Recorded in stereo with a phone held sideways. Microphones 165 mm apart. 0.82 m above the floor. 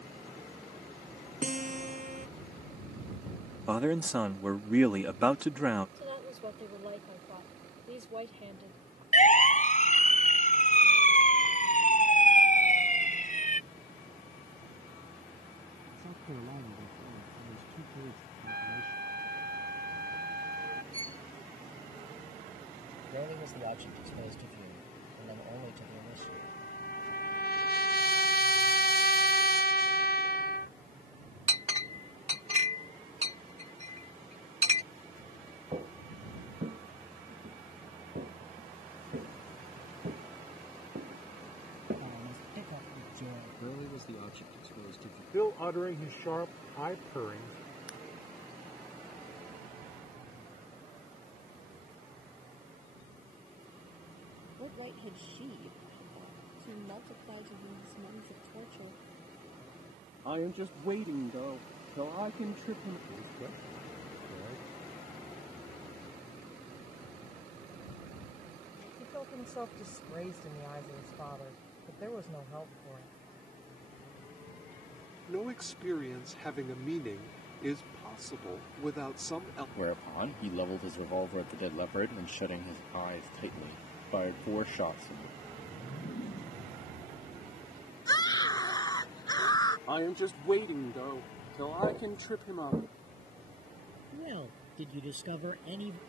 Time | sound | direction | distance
1.4 | a guitar | 50° right (ahead or behind) | ?
3.7 | a man speaking | 10° right (ahead or behind) | ?
6.0 | a woman speaking | 40° right (ahead or behind) | ?
9.1 | a siren | 45° left (ahead or behind) | ?
15.9 | a man speaking | 45° right (ahead or behind) | ?
18.5 | a trumpet | 70° right (ahead or behind) | ?
20.9 | a violin | 20° right (ahead or behind) | ?
23.1 | a man speaking | 55° right (ahead or behind) | ?
26.2 | a trumpet | 75° left (ahead or behind) | ?
31.5 | a clink | 40° right (ahead or behind) | ?
35.7 | footsteps | 40° right (ahead or behind) | ?
42.0 | a man speaking | 55° right (ahead or behind) | ?
43.6 | a man speaking | 35° left (ahead or behind) | ?
45.3 | a man speaking | 15° left (ahead or behind) | ?
47.9 | scissors | 5° right (ahead or behind) | ?
54.6 | a woman speaking | 35° right (ahead or behind) | ?
60.2 | a woman speaking | 40° right (ahead or behind) | ?
63.1 | a man speaking | 15° right (ahead or behind) | ?
69.0 | a woman speaking | 5° left (ahead or behind) | ?
75.3 | a man speaking | centre (ahead or behind) | ?
79.8 | a man speaking | 50° left (ahead or behind) | ?
85.4 | a whoosh | 75° left (ahead or behind) | ?
88.1 | a scream | 25° left (ahead or behind) | ?
89.9 | a woman speaking | 25° left (ahead or behind) | ?
91.8 | footsteps | 20° right (ahead or behind) | ?
94.1 | a man speaking | 50° right (ahead or behind) | ?